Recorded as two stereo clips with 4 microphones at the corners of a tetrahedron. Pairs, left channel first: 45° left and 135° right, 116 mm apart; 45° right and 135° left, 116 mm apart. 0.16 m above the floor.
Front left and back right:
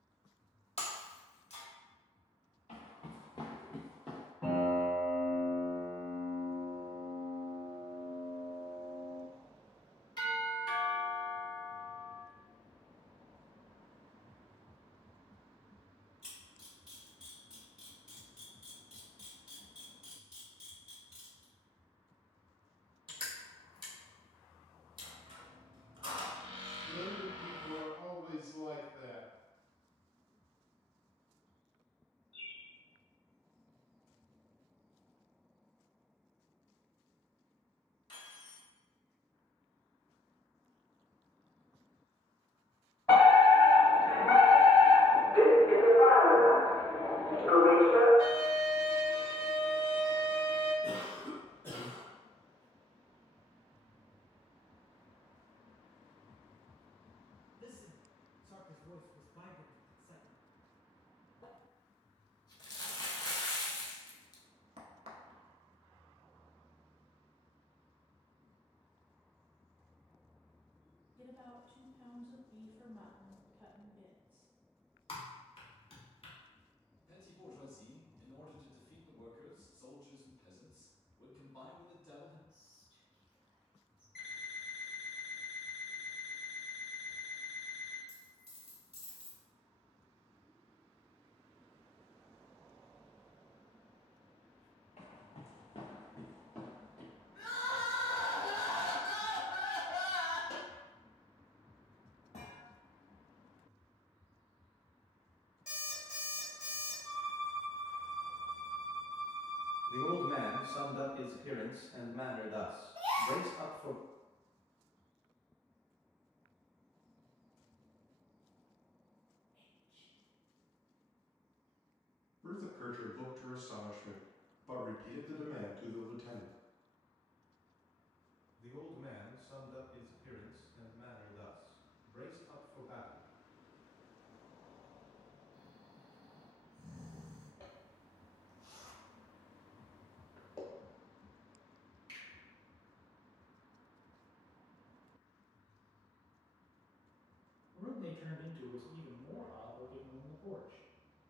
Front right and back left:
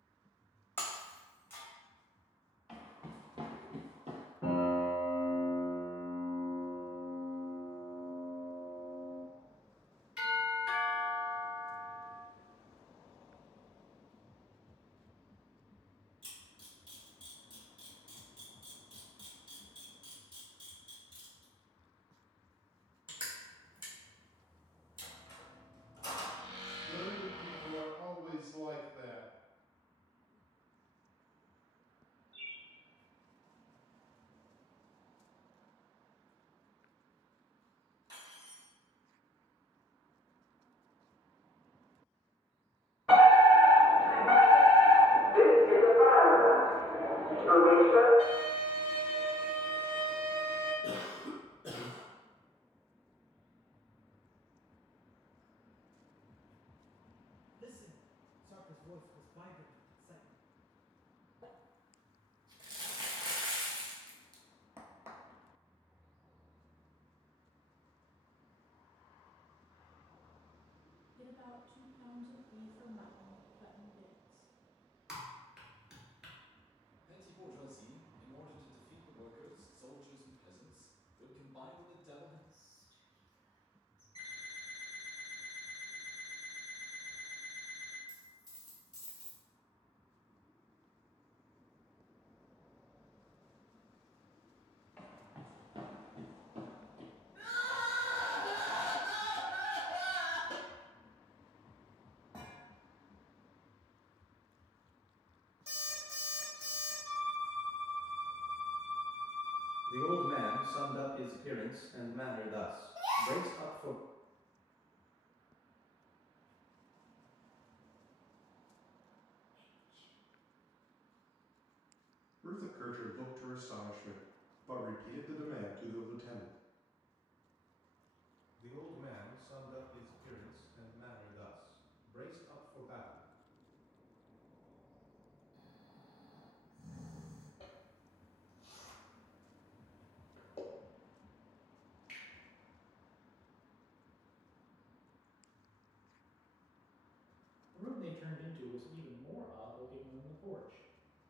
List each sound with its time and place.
0.8 s breaking glass: 30° left, 0.8 m
2.7 s footsteps: 50° left, 1.1 m; by 4.3 s 150° left, 1.2 m
4.4 s a piano: 140° left, 1.3 m
10.2 s a doorbell: 60° left, 1.8 m
16.2 s a camera shutter: 140° left, 1.5 m
23.1 s crushing: straight behind, 1.0 m
25.0 s a squeak: 100° right, 0.6 m
26.8 s a man speaking: 85° left, 1.8 m
32.3 s a bird: 115° right, 0.5 m
38.1 s cutlery clinking: 85° left, 1.5 m
43.1 s a fire alarm: 50° left, 2.0 m
48.2 s a violin: 65° left, 1.3 m
50.8 s a cough: 80° left, 1.4 m
57.6 s a man speaking: 70° left, 1.8 m
61.4 s crumpling: 90° left, 0.5 m
64.8 s a crack: 160° right, 0.5 m
71.2 s a woman speaking: 90° right, 1.0 m
75.1 s typing on a keyboard: 50° left, 0.7 m
77.0 s a man speaking: 60° left, 1.4 m
82.5 s whispering: 150° left, 1.4 m
84.2 s an alarm clock: 140° left, 1.7 m
88.1 s a dropped coin: 140° right, 1.2 m
95.0 s footsteps: 35° left, 0.7 m; by 97.1 s 135° left, 1.5 m
97.3 s crying: 15° left, 1.4 m
100.5 s a snare drum: 35° right, 1.7 m
102.3 s a thud: 55° left, 1.0 m
105.7 s an alarm clock: 140° left, 1.6 m
107.0 s a violin: 30° right, 0.6 m
109.9 s a man speaking: 165° right, 1.3 m
113.0 s a gasp: 175° right, 0.7 m
119.5 s whispering: 110° left, 1.4 m
122.4 s a man speaking: 135° left, 1.3 m
128.6 s a man speaking: 135° left, 2.0 m
135.5 s snoring: 145° left, 2.0 m
137.6 s a zipper: 25° right, 0.8 m
142.1 s a finger snap: 60° left, 1.4 m
147.7 s a man speaking: 60° left, 1.3 m